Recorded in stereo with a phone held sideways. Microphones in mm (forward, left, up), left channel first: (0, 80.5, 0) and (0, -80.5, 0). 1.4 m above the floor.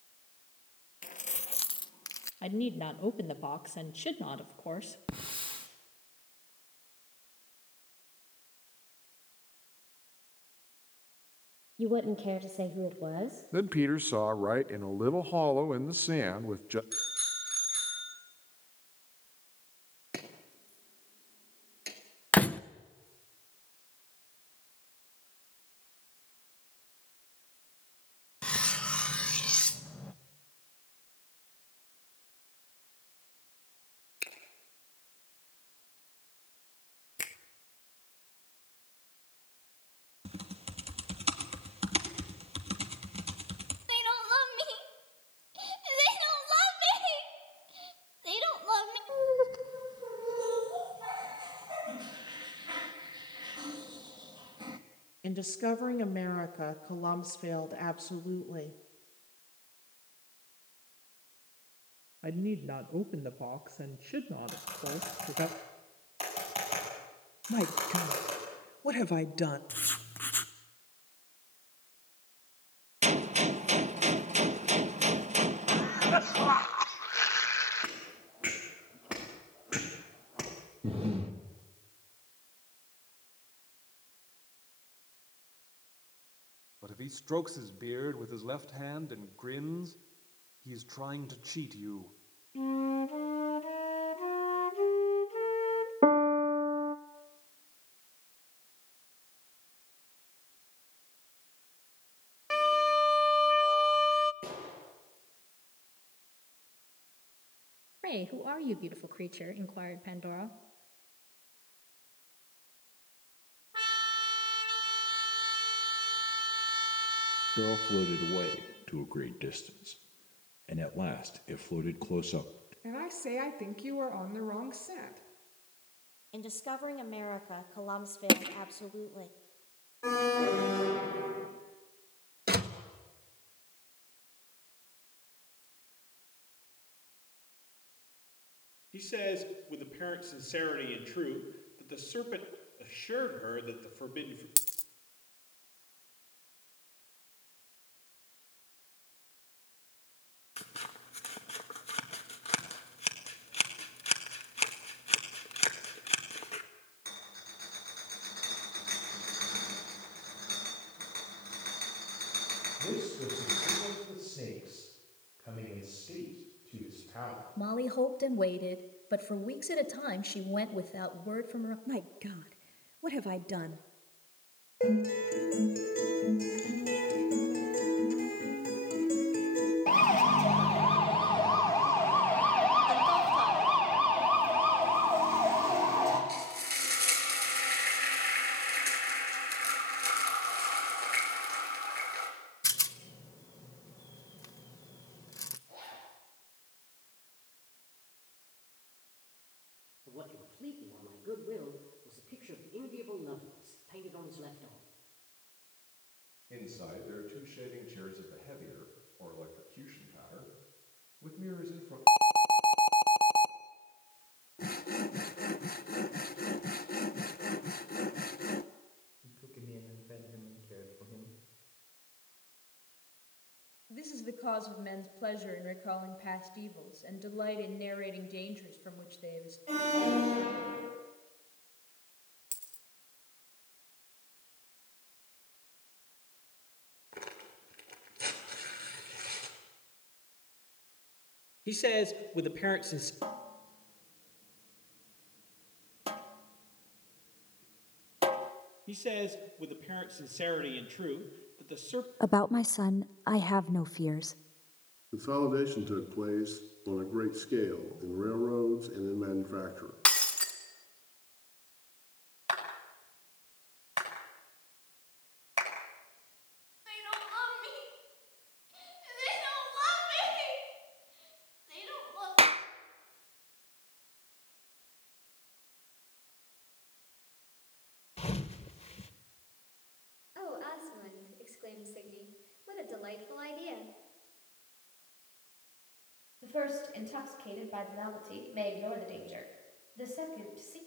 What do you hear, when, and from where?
1.0 s keys jangling: 55° left (ahead or behind), 0.6 m; by 2.3 s 15° left (ahead or behind), 0.8 m
2.4 s a woman speaking: 45° left (ahead or behind), 1.5 m
5.1 s a hiss: 35° right (ahead or behind), 2.5 m
11.8 s a woman speaking: 45° right (ahead or behind), 1.2 m
13.5 s a man speaking: 10° right (ahead or behind), 0.6 m
16.9 s a bicycle bell: centre (ahead or behind), 9.5 m
20.1 s chopping: 80° right, 2.5 m
22.3 s a door slam: 10° left (ahead or behind), 0.7 m
28.4 s cutlery clinking: 5° left (ahead or behind), 0.8 m
34.2 s a finger snap: 75° left (ahead or behind), 3 m
37.2 s a finger snap: 55° left (ahead or behind), 0.9 m
40.2 s typing on a keyboard: 40° right (ahead or behind), 1.5 m
43.9 s crying: 35° right (ahead or behind), 1.0 m
49.1 s laughter: 25° right (ahead or behind), 1.9 m
55.2 s a woman speaking: 70° left (ahead or behind), 1.0 m
62.2 s a woman speaking: 80° right, 0.8 m
64.5 s typing on a keyboard: 40° right (ahead or behind), 9.5 m
67.5 s a woman speaking: 80° left, 0.9 m
69.7 s writing: 15° left (ahead or behind), 0.9 m
73.0 s a gunshot: 45° right (ahead or behind), 0.5 m
75.7 s a cough: 20° left (ahead or behind), 1.3 m
77.8 s footsteps: 15° right (ahead or behind), 6 m; by 80.5 s centre (ahead or behind), 5.5 m
80.8 s breathing: 40° right (ahead or behind), 2.5 m
86.8 s a man speaking: 25° right (ahead or behind), 1.2 m
92.5 s a flute: 40° left (ahead or behind), 0.9 m
96.0 s a piano: 45° right (ahead or behind), 1.0 m
102.5 s a violin: centre (ahead or behind), 0.7 m
104.4 s an explosion: 65° right (ahead or behind), 6.5 m
108.0 s a woman speaking: 80° right, 1.3 m
113.7 s a trumpet: 30° right (ahead or behind), 1.9 m
117.6 s a man speaking: 70° left (ahead or behind), 0.9 m
122.8 s a woman speaking: 70° right (ahead or behind), 3 m
126.3 s a woman speaking: 35° left (ahead or behind), 1.9 m
128.3 s hammering: 30° right (ahead or behind), 0.9 m
130.0 s an alarm: 20° left (ahead or behind), 5.5 m
132.5 s a door slam: 80° right, 1.7 m
138.9 s a man speaking: 65° left (ahead or behind), 3 m
144.6 s a dropped coin: centre (ahead or behind), 0.7 m
150.6 s scissors: 40° left (ahead or behind), 1.8 m
157.1 s a rattle: 75° right (ahead or behind), 8 m
162.8 s a man speaking: 5° right (ahead or behind), 8.5 m
167.6 s a woman speaking: 75° left (ahead or behind), 1.8 m
171.9 s a woman speaking: 70° right (ahead or behind), 0.9 m
174.8 s a guitar: 55° left (ahead or behind), 6.5 m
179.9 s a siren: 60° left (ahead or behind), 3 m; by 186.2 s 20° right (ahead or behind), 6.5 m
186.3 s frying: 80° right, 5 m
192.6 s a rattle: 20° left (ahead or behind), 0.9 m
195.7 s a zipper: 70° right (ahead or behind), 8.5 m
200.1 s a man speaking: 60° right (ahead or behind), 4.5 m
206.5 s a man speaking: 75° right (ahead or behind), 7 m
212.1 s an alarm: 30° left (ahead or behind), 0.7 m
214.6 s sawing: 70° left (ahead or behind), 0.9 m
219.2 s a man speaking: 10° right (ahead or behind), 5.5 m
223.9 s a woman speaking: 75° left (ahead or behind), 2.5 m
229.7 s an alarm: 45° right (ahead or behind), 8 m
232.5 s a dropped coin: 55° right (ahead or behind), 2 m
237.1 s tearing paper: 70° right (ahead or behind), 3 m
241.7 s a man speaking: 80° left, 1.6 m
243.2 s a cupboard door: 40° right (ahead or behind), 1.3 m
248.9 s a man speaking: 50° right (ahead or behind), 2.5 m
252.2 s a woman speaking: 20° left (ahead or behind), 0.5 m
255.1 s a man speaking: 20° right (ahead or behind), 3 m
260.1 s breaking glass: 10° left (ahead or behind), 1.9 m
262.5 s a clap: 45° right (ahead or behind), 7 m
266.9 s crying: centre (ahead or behind), 8 m
272.4 s a clap: 40° right (ahead or behind), 0.7 m
278.2 s a thud: 40° left (ahead or behind), 1.3 m
280.4 s a woman speaking: 75° right (ahead or behind), 5.5 m
286.4 s a woman speaking: 50° right (ahead or behind), 7.5 m